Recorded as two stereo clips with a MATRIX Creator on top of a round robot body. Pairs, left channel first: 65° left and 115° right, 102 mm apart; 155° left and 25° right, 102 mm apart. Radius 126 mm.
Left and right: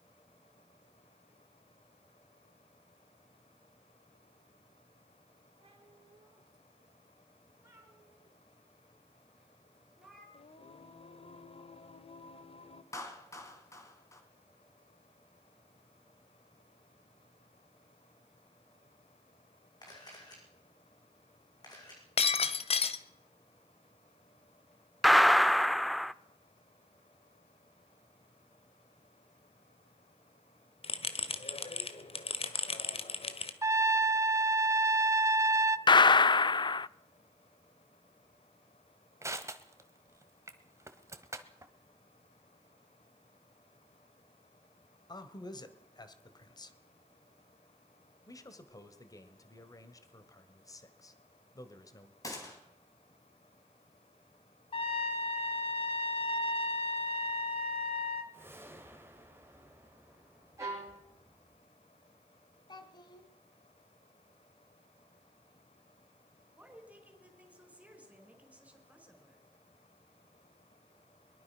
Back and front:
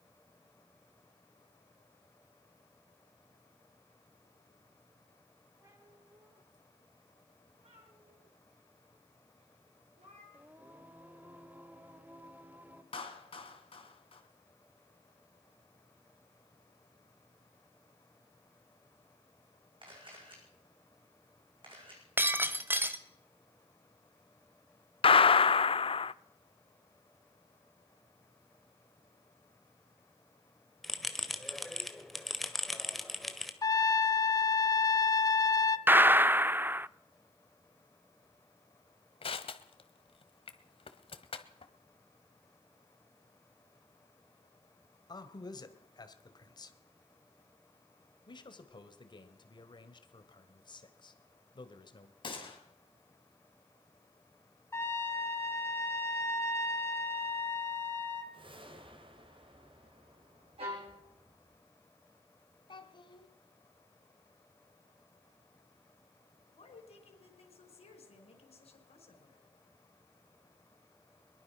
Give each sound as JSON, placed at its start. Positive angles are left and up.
{"t": 5.6, "sound": "a cat meowing", "azimuth_deg": -75, "distance_m": 4.5}
{"t": 10.3, "sound": "singing", "azimuth_deg": 50, "distance_m": 1.2}
{"t": 12.9, "sound": "a clap", "azimuth_deg": 130, "distance_m": 3.0}
{"t": 19.8, "sound": "a camera shutter", "azimuth_deg": 15, "distance_m": 6.5}
{"t": 22.2, "sound": "breaking glass", "azimuth_deg": 50, "distance_m": 1.2}
{"t": 25.0, "sound": "a gunshot", "azimuth_deg": 155, "distance_m": 0.6}
{"t": 30.8, "sound": "a bell", "azimuth_deg": 70, "distance_m": 1.8}
{"t": 33.6, "sound": "a trumpet", "azimuth_deg": -165, "distance_m": 0.8}
{"t": 35.9, "sound": "a gunshot", "azimuth_deg": 45, "distance_m": 0.5}
{"t": 39.2, "sound": "crushing", "azimuth_deg": -175, "distance_m": 1.4}
{"t": 45.1, "sound": "a man speaking", "azimuth_deg": 115, "distance_m": 2.0}
{"t": 48.3, "sound": "a man speaking", "azimuth_deg": 120, "distance_m": 2.0}
{"t": 52.2, "sound": "a gunshot", "azimuth_deg": 125, "distance_m": 5.0}
{"t": 54.7, "sound": "a trumpet", "azimuth_deg": 95, "distance_m": 3.5}
{"t": 58.3, "sound": "a whoosh", "azimuth_deg": -45, "distance_m": 2.5}
{"t": 60.6, "sound": "a violin", "azimuth_deg": -50, "distance_m": 5.5}
{"t": 62.7, "sound": "a child speaking", "azimuth_deg": 115, "distance_m": 2.5}
{"t": 66.6, "sound": "a woman speaking", "azimuth_deg": 170, "distance_m": 5.0}